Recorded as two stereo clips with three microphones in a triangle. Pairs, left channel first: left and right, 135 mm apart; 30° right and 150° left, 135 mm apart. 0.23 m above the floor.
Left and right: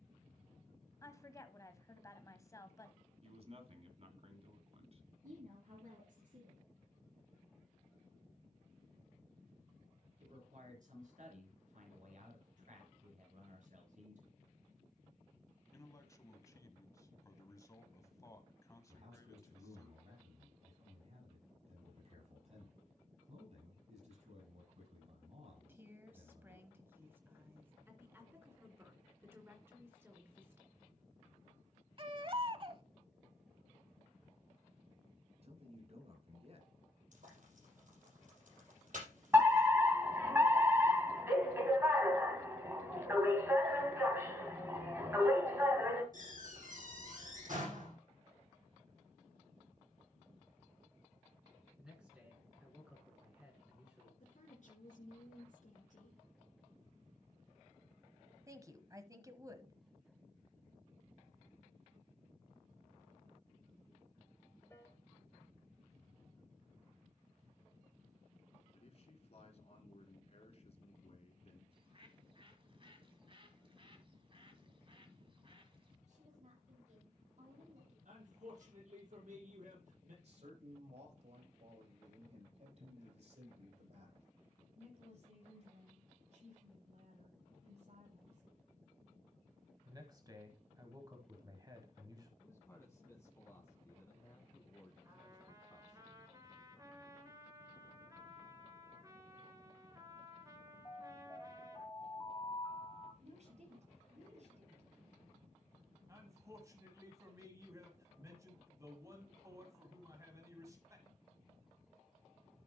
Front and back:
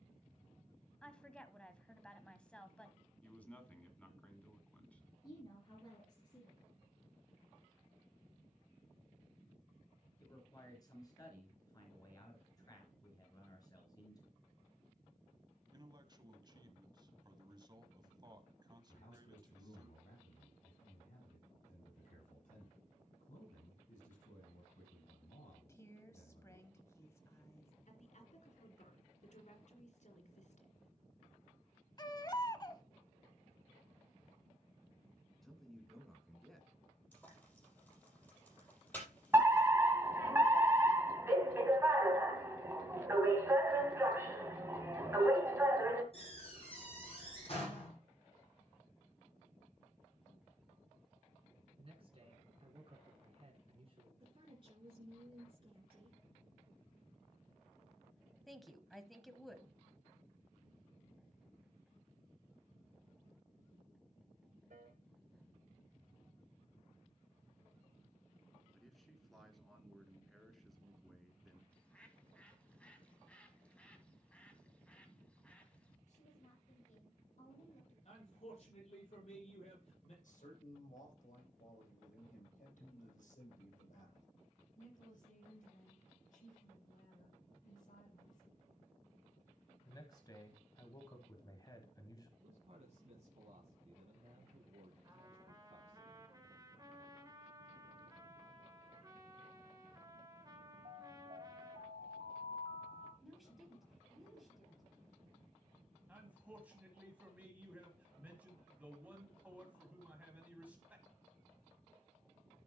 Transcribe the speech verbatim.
I forget what I've heard about it myself, but He was nothing if not grandiloquent. You know how well it succeeded. It required some study to find a way out of the trap we had run ourselves into. Intellectual achievements are the result of thought consecrated to ruin more rapidly if uninhabited than with a careful tending. Clothing is destroyed more quickly by moths. Tears sprang to Keith's eyes. At the epoch of her birth, the directory still existed. Something you don't often get. This is a fire alarm. Await further instructions. Await further instructions. The next day, I woke up with my head unusually. The furniture was new and scanty. Thank you. I think it would. But if she flies onward and perishes midway, then she was not thinking, only looking. Unfortunately for me, you have met certain moth-like quality living and kept him in the vicinity of the battle. Nicholas aided him, chiefly with manner and silence. The next day, I woke up with my head unusual. It was part of Smith's philosophy that a man who wore detachable cuffs No, she didn't. Really, she didn't. Unfortunately for me, you have mentioned the one poet for whom I have any respect.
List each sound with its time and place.
1.0 s a woman speaking: 45° left, 1.1 m
3.2 s a man speaking: 110° right, 2.5 m
5.2 s a woman speaking: 85° right, 3 m
10.2 s a man speaking: 90° right, 4 m
15.7 s a man speaking: 135° left, 1.3 m
18.9 s a man speaking: 50° right, 8 m
25.6 s a woman speaking: 45° right, 1.1 m
27.9 s a woman speaking: 20° right, 2.5 m
32.0 s a baby crying: 70° right, 0.7 m
35.4 s a man speaking: 120° right, 2 m
37.1 s frying: 105° right, 5 m
39.3 s a fire alarm: 150° right, 2.5 m
46.1 s a door slam: 75° right, 6 m
51.8 s a man speaking: 170° right, 3 m
54.2 s a woman speaking: 100° left, 2.5 m
58.5 s a woman speaking: 120° right, 1.2 m
64.7 s a piano: 160° left, 1.0 m
68.7 s a man speaking: 60° left, 2 m
71.7 s a bird: 105° right, 1.7 m
76.1 s a woman speaking: 60° right, 7 m
78.0 s a man speaking: 65° right, 6 m
80.2 s a man speaking: 55° right, 7.5 m
84.8 s a woman speaking: 55° right, 8 m
89.8 s a man speaking: 60° right, 1.4 m
92.4 s a man speaking: 155° left, 1.7 m
95.0 s a trumpet: 150° right, 4 m
100.8 s an alarm: 160° left, 4.5 m
103.2 s a woman speaking: 120° right, 4.5 m
106.1 s a man speaking: 140° right, 1.8 m